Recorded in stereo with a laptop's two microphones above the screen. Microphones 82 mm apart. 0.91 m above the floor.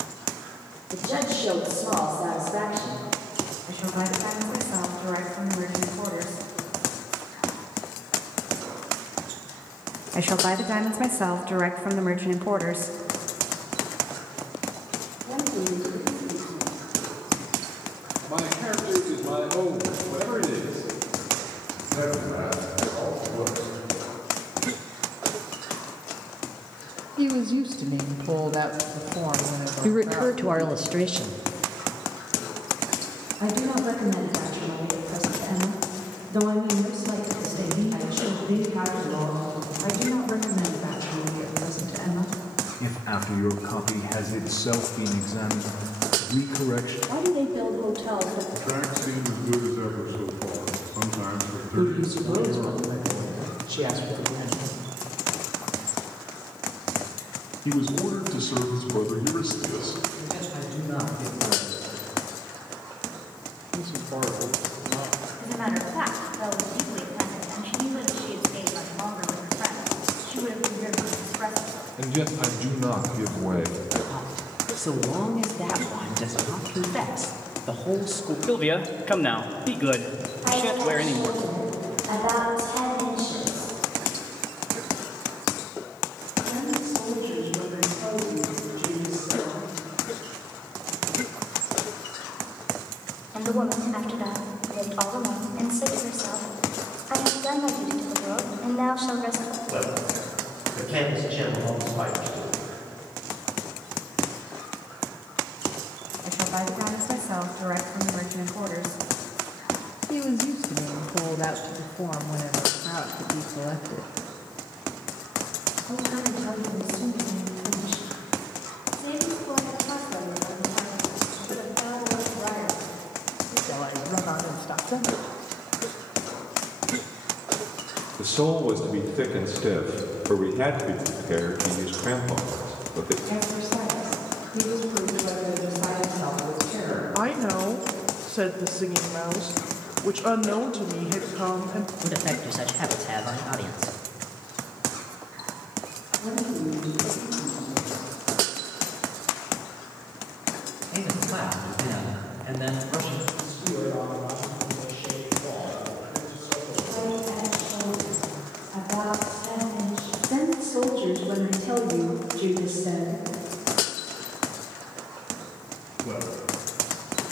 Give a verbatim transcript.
The judge showed small satisfaction. I shall write it back to myself to write from the emergency quarters. I shall buy the diamonds myself, direct from the merchant importers. My character is my own, whatever it is. He was used to being pulled out to perform whenever. You referred to our illustration. I do not recommend matrimony at present, Emma. Though I mean no slight to this lady, I should be law. I do not recommend matrimony at present, Emma. If after your copy has itself been examined, recorrection. Why do they build hotels? The track seems as good as ever so far. Sometimes for thirty. Who do you suppose, by the way? She asked for the end. He was ordered to serve his brother Eurystheus. Yes, I do not get that. This is far away. As a matter of fact, Belle was deeply offended, and she knew that if she had stayed much longer with her friends, she would have been driven to express herself. And yet I do not give way. So long as that one does not confess, the whole school... Sylvia, come now. Be good. You shan't wear any more. About ten inches. Ten soldiers were imposing to Judas Caesar. And the woman, after that, lived all alone and said to herself, I have done my duty to the world, and now shall rest well. Well, the plan is general on the spiders too. I shall buy the diamonds myself, direct from the merchant importers. He was used to being pulled out to perform whenever a crowd could be selected. I'll come and tell you as soon as I am finished. David's going to talk about it on the time with a fellow like Briar. Shall I run on and stop them? The sole was to be thick and stiff, for we had to be prepared to use crampons. But the exercise, he was proved to have been beside himself with terror. I know, said the Singing Mouse, which unknown to me had come and... What effect do such habits have on the audience? Amos clapped his hand, and then rushing the steward on the bottom of the shaded wall. About ten inches. Send the soldiers when I tell you, Judas said. Well,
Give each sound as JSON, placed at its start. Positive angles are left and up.
{"t": 0.9, "sound": "a woman speaking", "side_deg": -45, "distance_m": 2.5}
{"t": 3.7, "sound": "a woman speaking", "side_deg": -60, "distance_m": 2.5}
{"t": 10.2, "sound": "a woman speaking", "side_deg": -25, "distance_m": 0.7}
{"t": 15.2, "sound": "a woman speaking", "side_deg": -70, "distance_m": 2.5}
{"t": 18.3, "sound": "a man speaking", "side_deg": -40, "distance_m": 1.9}
{"t": 21.8, "sound": "a man speaking", "side_deg": -65, "distance_m": 5.5}
{"t": 27.2, "sound": "a woman speaking", "side_deg": -65, "distance_m": 1.0}
{"t": 29.8, "sound": "a man speaking", "side_deg": -10, "distance_m": 0.6}
{"t": 33.4, "sound": "a woman speaking", "side_deg": -65, "distance_m": 3.5}
{"t": 37.5, "sound": "a man speaking", "side_deg": -65, "distance_m": 6.0}
{"t": 39.8, "sound": "a woman speaking", "side_deg": 40, "distance_m": 4.0}
{"t": 42.8, "sound": "a man speaking", "side_deg": 45, "distance_m": 1.0}
{"t": 47.1, "sound": "a woman speaking", "side_deg": -80, "distance_m": 1.6}
{"t": 48.5, "sound": "a man speaking", "side_deg": -45, "distance_m": 2.5}
{"t": 51.8, "sound": "a woman speaking", "side_deg": -75, "distance_m": 3.0}
{"t": 57.6, "sound": "a man speaking", "side_deg": 65, "distance_m": 1.5}
{"t": 60.2, "sound": "a man speaking", "side_deg": -5, "distance_m": 3.5}
{"t": 63.7, "sound": "a man speaking", "side_deg": -60, "distance_m": 1.5}
{"t": 65.4, "sound": "a woman speaking", "side_deg": -25, "distance_m": 5.0}
{"t": 72.0, "sound": "a man speaking", "side_deg": -20, "distance_m": 1.1}
{"t": 74.1, "sound": "a woman speaking", "side_deg": 0, "distance_m": 1.9}
{"t": 78.5, "sound": "a man speaking", "side_deg": 15, "distance_m": 1.1}
{"t": 80.4, "sound": "a woman speaking", "side_deg": -70, "distance_m": 5.5}
{"t": 86.5, "sound": "a woman speaking", "side_deg": -45, "distance_m": 4.5}
{"t": 93.3, "sound": "a woman speaking", "side_deg": -5, "distance_m": 4.0}
{"t": 99.7, "sound": "a man speaking", "side_deg": -15, "distance_m": 6.0}
{"t": 106.2, "sound": "a woman speaking", "side_deg": -45, "distance_m": 1.6}
{"t": 110.1, "sound": "a woman speaking", "side_deg": 30, "distance_m": 0.6}
{"t": 115.9, "sound": "a woman speaking", "side_deg": -30, "distance_m": 4.5}
{"t": 119.0, "sound": "a woman speaking", "side_deg": 45, "distance_m": 2.5}
{"t": 123.7, "sound": "a man speaking", "side_deg": 65, "distance_m": 1.0}
{"t": 128.2, "sound": "a man speaking", "side_deg": -25, "distance_m": 1.1}
{"t": 133.3, "sound": "a woman speaking", "side_deg": -75, "distance_m": 6.0}
{"t": 137.1, "sound": "a woman speaking", "side_deg": -10, "distance_m": 0.8}
{"t": 142.0, "sound": "a man speaking", "side_deg": -10, "distance_m": 0.9}
{"t": 146.2, "sound": "a woman speaking", "side_deg": -20, "distance_m": 5.0}
{"t": 150.9, "sound": "a man speaking", "side_deg": -40, "distance_m": 5.0}
{"t": 153.3, "sound": "a man speaking", "side_deg": 45, "distance_m": 3.5}
{"t": 156.9, "sound": "a woman speaking", "side_deg": -50, "distance_m": 4.5}
{"t": 160.3, "sound": "a woman speaking", "side_deg": -70, "distance_m": 2.0}
{"t": 166.0, "sound": "a man speaking", "side_deg": 5, "distance_m": 3.0}